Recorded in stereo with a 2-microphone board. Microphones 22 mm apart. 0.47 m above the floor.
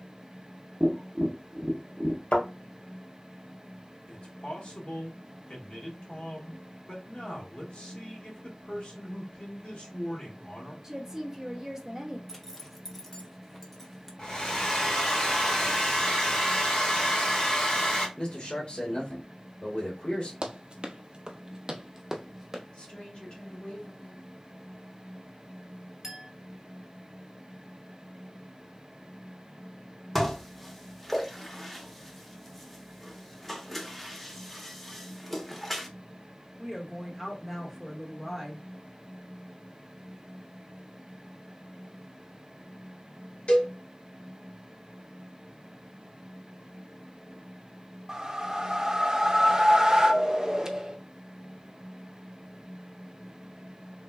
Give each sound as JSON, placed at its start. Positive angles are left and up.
{"t": 0.8, "sound": "tapping", "side_deg": -60, "distance_m": 0.7}
{"t": 2.3, "sound": "a thud", "side_deg": 70, "distance_m": 1.4}
{"t": 4.1, "sound": "a man speaking", "side_deg": 55, "distance_m": 2.0}
{"t": 10.8, "sound": "a woman speaking", "side_deg": -15, "distance_m": 0.9}
{"t": 12.3, "sound": "a zipper", "side_deg": 10, "distance_m": 1.0}
{"t": 14.2, "sound": "a hair dryer", "side_deg": 35, "distance_m": 1.7}
{"t": 18.2, "sound": "a man speaking", "side_deg": 50, "distance_m": 2.0}
{"t": 20.4, "sound": "running footsteps", "side_deg": -45, "distance_m": 0.7}
{"t": 22.7, "sound": "a woman speaking", "side_deg": 50, "distance_m": 2.0}
{"t": 26.0, "sound": "a clink", "side_deg": -25, "distance_m": 0.8}
{"t": 30.1, "sound": "dishes clattering", "side_deg": 5, "distance_m": 0.8}
{"t": 36.6, "sound": "a woman speaking", "side_deg": -5, "distance_m": 1.3}
{"t": 43.5, "sound": "a cowbell", "side_deg": 70, "distance_m": 2.0}
{"t": 48.1, "sound": "a whoosh", "side_deg": -35, "distance_m": 0.6}